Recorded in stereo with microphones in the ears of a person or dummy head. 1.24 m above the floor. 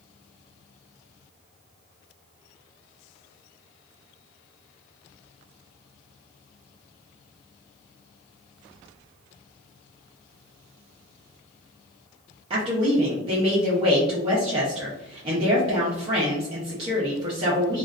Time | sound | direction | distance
12.5 | a woman speaking | 35° right (ahead or behind) | 0.7 m